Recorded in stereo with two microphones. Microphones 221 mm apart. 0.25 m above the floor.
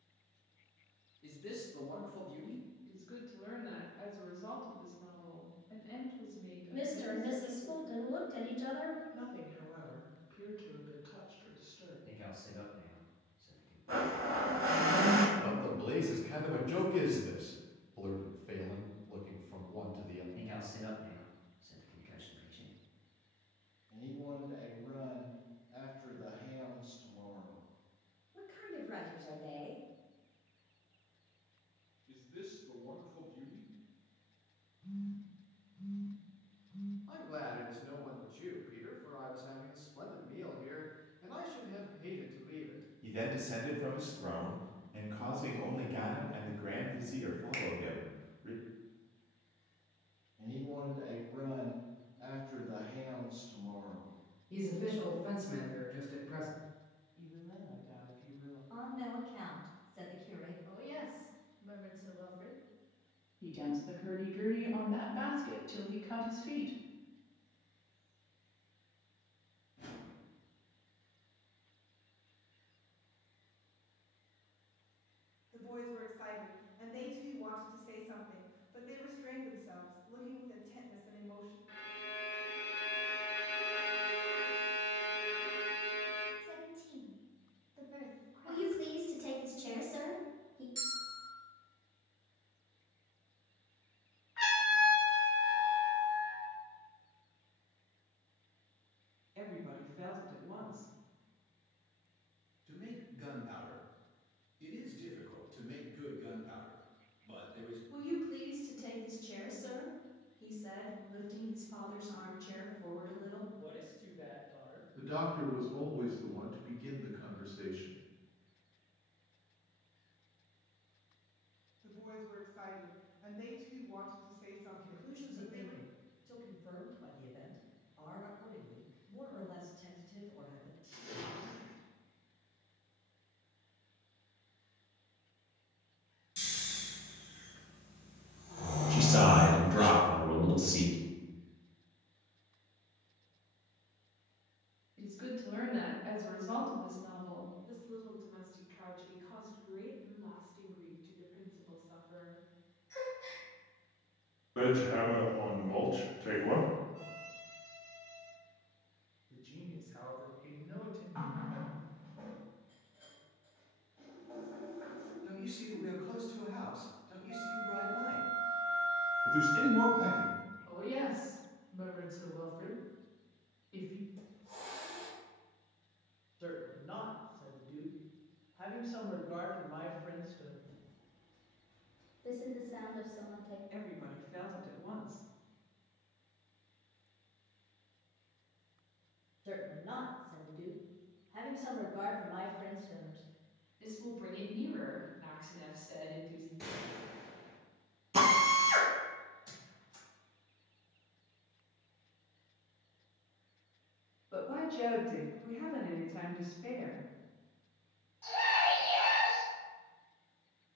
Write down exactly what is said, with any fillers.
Is this The Wonderful Beauty? It's good to learn that, as a result of this novel, an end was made of Mister and many Missus scenes. Fulton looked at each other. Nothing, however, appeared to have been touched or disturbed. Think I'll sit up now, so they can... What the blazes kind of a joke is this? Blurted Phelan, looking from one to the other. Think I'll sit up now, said the concussion patient. And he wanted a run after the hounds tomorrow. What kind of writers are they? Is this The Wonderful Beauty? I'm glad it's no one but you, Peter, for I was having a splendid meal here, and I should have hated to leave it. He then descended from his throne, and causing only Ganem and the Grand Vizier follow him. Re- and he wanted a run after the hounds tomorrow. He's official fence manager just at present. Even then, I doubt if he realized... On no account, said the curate. Oh yes, murmured Sir Wilfrid. He danced the hurdy-gurdy on that basket till he cut his feet. The boys were excited, and they too wanted to say something, but they restrained themselves, looking with intentness and emotion. Seventeen. The birth of Christ. Will you please to take this chair, sir? He... Everybody felt it at once. To make gunpowder. It is difficult to make good gunpowder, but there is... Will you please to take this chair, sir? He said, lifting his father's armchair forward a little. What is to that, daughter? The doctor was always the one to begin the conversation. The boys were excited, and they too wanted to say something. The conclusions obtained, were... till confirmed by the event, are accordingly more or less tentative or hypothetical. She sighed and dropped onto a little seat. It's good to learn that, as a result of this novel, this little domestic tragedy caused great and lasting grief to the principal sufferer. Sledgehammer on mulch, take one. The genius, however, paid no attention. Don't you see that we are close to a house? Don't you see the bright light? Produce any more packing. Oh yes, murmured Sir Wilfrid. If you... Certainly not, said the Duke. Having some regard for my friend Stone... This is the sound of someone take... Everybody felt it at once. Certainly not, said the Duke. Having some regard for my friend Stoners. This will bring it nearer, Maxineff said enthusiastically. But by Jove, Dick, we haven't any time to spare. Uh, yes!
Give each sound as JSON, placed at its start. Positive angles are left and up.
{"t": 1.2, "sound": "a man speaking", "side_deg": 50, "distance_m": 1.5}
{"t": 2.9, "sound": "a woman speaking", "side_deg": 15, "distance_m": 0.9}
{"t": 6.7, "sound": "a woman speaking", "side_deg": 35, "distance_m": 1.8}
{"t": 9.1, "sound": "a woman speaking", "side_deg": 25, "distance_m": 1.7}
{"t": 12.0, "sound": "a man speaking", "side_deg": 20, "distance_m": 1.1}
{"t": 13.9, "sound": "a blender", "side_deg": -70, "distance_m": 0.6}
{"t": 15.4, "sound": "a man speaking", "side_deg": 10, "distance_m": 1.1}
{"t": 20.3, "sound": "a man speaking", "side_deg": -10, "distance_m": 1.8}
{"t": 23.9, "sound": "a man speaking", "side_deg": 20, "distance_m": 1.0}
{"t": 28.3, "sound": "a woman speaking", "side_deg": 10, "distance_m": 1.0}
{"t": 32.1, "sound": "a man speaking", "side_deg": 40, "distance_m": 1.5}
{"t": 34.8, "sound": "a phone buzzing", "side_deg": 5, "distance_m": 0.5}
{"t": 37.1, "sound": "a man speaking", "side_deg": 20, "distance_m": 1.1}
{"t": 43.0, "sound": "a man speaking", "side_deg": -30, "distance_m": 1.1}
{"t": 47.5, "sound": "a finger snap", "side_deg": -15, "distance_m": 0.7}
{"t": 50.4, "sound": "a man speaking", "side_deg": -20, "distance_m": 0.9}
{"t": 54.5, "sound": "a man speaking", "side_deg": 40, "distance_m": 1.9}
{"t": 57.2, "sound": "a woman speaking", "side_deg": 5, "distance_m": 1.2}
{"t": 58.7, "sound": "a woman speaking", "side_deg": 0, "distance_m": 1.6}
{"t": 60.6, "sound": "a woman speaking", "side_deg": 40, "distance_m": 1.6}
{"t": 63.4, "sound": "a woman speaking", "side_deg": 15, "distance_m": 1.3}
{"t": 69.8, "sound": "a whoosh", "side_deg": 50, "distance_m": 0.8}
{"t": 75.5, "sound": "a woman speaking", "side_deg": 30, "distance_m": 1.4}
{"t": 81.7, "sound": "a violin", "side_deg": 55, "distance_m": 0.5}
{"t": 86.4, "sound": "a woman speaking", "side_deg": -25, "distance_m": 1.0}
{"t": 88.4, "sound": "a woman speaking", "side_deg": -10, "distance_m": 1.8}
{"t": 90.8, "sound": "a bell", "side_deg": 15, "distance_m": 1.6}
{"t": 94.4, "sound": "a trumpet", "side_deg": 65, "distance_m": 0.7}
{"t": 99.3, "sound": "a woman speaking", "side_deg": -30, "distance_m": 1.1}
{"t": 102.7, "sound": "a man speaking", "side_deg": -35, "distance_m": 1.5}
{"t": 107.9, "sound": "a woman speaking", "side_deg": 15, "distance_m": 1.1}
{"t": 113.5, "sound": "a woman speaking", "side_deg": 20, "distance_m": 1.6}
{"t": 115.0, "sound": "a man speaking", "side_deg": -45, "distance_m": 1.5}
{"t": 121.8, "sound": "a woman speaking", "side_deg": 5, "distance_m": 1.3}
{"t": 124.7, "sound": "a man speaking", "side_deg": 15, "distance_m": 1.5}
{"t": 130.8, "sound": "a splash", "side_deg": 65, "distance_m": 1.5}
{"t": 136.4, "sound": "snoring", "side_deg": 50, "distance_m": 0.7}
{"t": 138.9, "sound": "a man speaking", "side_deg": -5, "distance_m": 1.2}
{"t": 145.0, "sound": "a woman speaking", "side_deg": -25, "distance_m": 1.4}
{"t": 147.7, "sound": "a woman speaking", "side_deg": -25, "distance_m": 1.9}
{"t": 152.9, "sound": "a gasp", "side_deg": 10, "distance_m": 1.5}
{"t": 154.6, "sound": "hammering", "side_deg": 75, "distance_m": 1.1}
{"t": 156.9, "sound": "a violin", "side_deg": -10, "distance_m": 1.4}
{"t": 159.3, "sound": "a man speaking", "side_deg": 5, "distance_m": 1.1}
{"t": 161.2, "sound": "a running tap", "side_deg": -10, "distance_m": 0.8}
{"t": 165.2, "sound": "a man speaking", "side_deg": 5, "distance_m": 1.7}
{"t": 167.3, "sound": "a flute", "side_deg": -60, "distance_m": 1.2}
{"t": 169.2, "sound": "a man speaking", "side_deg": -5, "distance_m": 0.9}
{"t": 170.7, "sound": "a woman speaking", "side_deg": 20, "distance_m": 1.5}
{"t": 174.1, "sound": "a hiss", "side_deg": -30, "distance_m": 1.2}
{"t": 176.4, "sound": "a woman speaking", "side_deg": 5, "distance_m": 1.1}
{"t": 180.6, "sound": "typing on a keyboard", "side_deg": 50, "distance_m": 1.2}
{"t": 183.7, "sound": "a woman speaking", "side_deg": 45, "distance_m": 1.5}
{"t": 189.4, "sound": "a woman speaking", "side_deg": -30, "distance_m": 1.3}
{"t": 193.8, "sound": "a woman speaking", "side_deg": 40, "distance_m": 1.9}
{"t": 196.6, "sound": "a gunshot", "side_deg": 0, "distance_m": 1.2}
{"t": 198.1, "sound": "a drill", "side_deg": -25, "distance_m": 0.6}
{"t": 199.5, "sound": "a squeak", "side_deg": -20, "distance_m": 1.3}
{"t": 204.3, "sound": "a woman speaking", "side_deg": 25, "distance_m": 1.2}
{"t": 208.2, "sound": "a scream", "side_deg": 10, "distance_m": 1.9}